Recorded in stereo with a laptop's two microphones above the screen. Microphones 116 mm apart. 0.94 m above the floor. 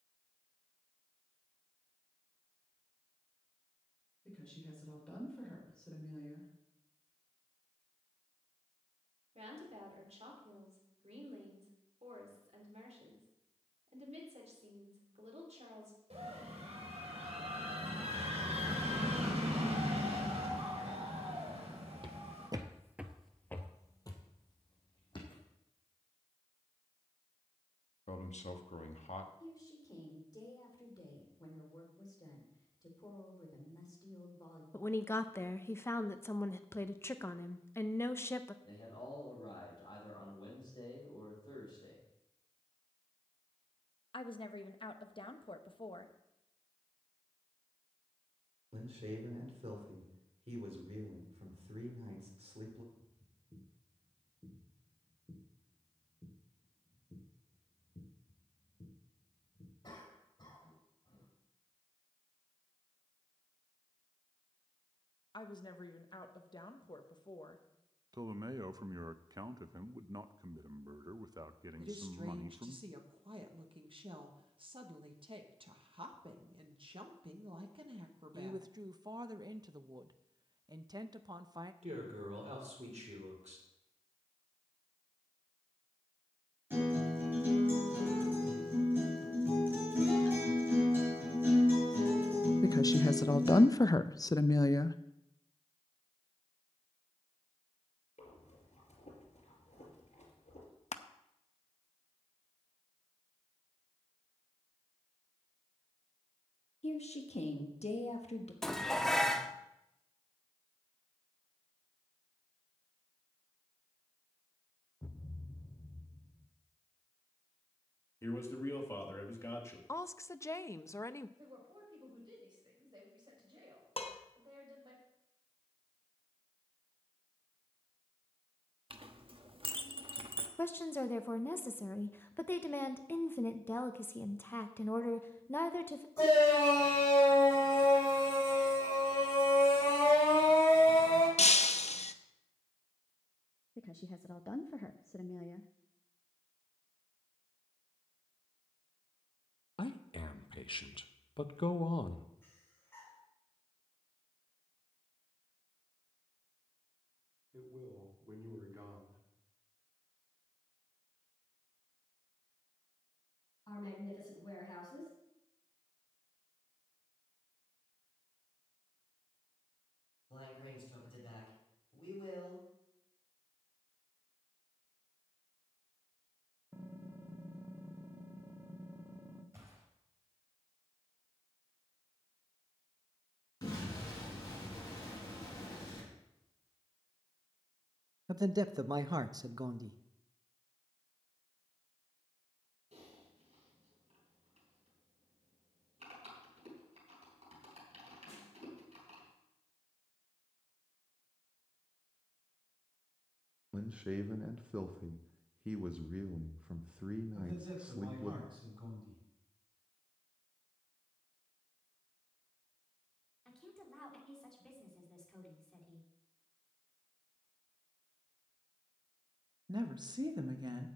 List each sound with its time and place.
4.2 s a woman speaking: 10° left (ahead or behind), 3.5 m
9.3 s a woman speaking: 70° right (ahead or behind), 3 m
16.1 s a scream: 65° right (ahead or behind), 3.5 m
22.0 s footsteps: 45° right (ahead or behind), 1.4 m; by 25.4 s 45° left (ahead or behind), 2.5 m
28.1 s a man speaking: 75° left (ahead or behind), 1.2 m
29.4 s a woman speaking: 35° left (ahead or behind), 2.5 m
34.7 s a woman speaking: 20° left (ahead or behind), 0.8 m
38.6 s a man speaking: 45° left (ahead or behind), 4.5 m
44.1 s a woman speaking: 45° left (ahead or behind), 0.8 m
48.7 s a man speaking: 65° right (ahead or behind), 3 m
52.9 s footsteps: 30° right (ahead or behind), 3 m; by 59.7 s 55° left (ahead or behind), 4 m
59.8 s a cough: 40° left (ahead or behind), 5.5 m
65.3 s a woman speaking: 40° left (ahead or behind), 1.1 m
68.1 s a man speaking: 35° right (ahead or behind), 0.6 m
71.8 s a woman speaking: 50° right (ahead or behind), 1.2 m
78.3 s a woman speaking: 35° right (ahead or behind), 0.5 m
81.8 s a man speaking: 80° right, 3 m
86.7 s a guitar: 20° right (ahead or behind), 4.5 m
92.6 s a woman speaking: 30° left (ahead or behind), 0.5 m
98.2 s breathing: 80° left, 4.5 m
100.9 s crushing: 80° left, 0.6 m
106.8 s a woman speaking: 65° left (ahead or behind), 1.3 m
108.6 s dishes clattering: 5° left (ahead or behind), 1.1 m
115.0 s a thud: 25° left (ahead or behind), 1.0 m
118.2 s a man speaking: 25° left (ahead or behind), 1.5 m
119.9 s a woman speaking: 25° left (ahead or behind), 0.5 m
121.4 s a woman speaking: 40° right (ahead or behind), 4.5 m
124.0 s dishes clattering: 55° left (ahead or behind), 0.9 m
128.9 s a clink: 50° right (ahead or behind), 1.0 m
130.6 s a woman speaking: 20° left (ahead or behind), 0.9 m
136.2 s a shout: 25° left (ahead or behind), 4.5 m
141.4 s breaking glass: 70° left (ahead or behind), 0.6 m
143.8 s a woman speaking: 25° left (ahead or behind), 0.6 m
149.8 s a man speaking: 50° left (ahead or behind), 0.8 m
152.4 s breathing: 20° left (ahead or behind), 4.5 m
157.5 s a man speaking: 30° right (ahead or behind), 2 m
163.7 s a woman speaking: 35° left (ahead or behind), 5.5 m
170.3 s a man speaking: 50° left (ahead or behind), 5 m
176.7 s typing on a keyboard: 20° right (ahead or behind), 1.1 m
179.5 s a gunshot: 25° right (ahead or behind), 4.5 m
183.6 s an explosion: 35° left (ahead or behind), 4.5 m
188.3 s a man speaking: 35° right (ahead or behind), 0.6 m
192.9 s typing on a keyboard: 65° right (ahead or behind), 3.5 m
198.3 s a snare drum: 75° left (ahead or behind), 3 m
203.7 s a man speaking: 10° right (ahead or behind), 0.6 m
207.3 s a man speaking: 45° right (ahead or behind), 5 m
213.4 s a woman speaking: 5° left (ahead or behind), 2.5 m
219.7 s a woman speaking: 40° right (ahead or behind), 0.9 m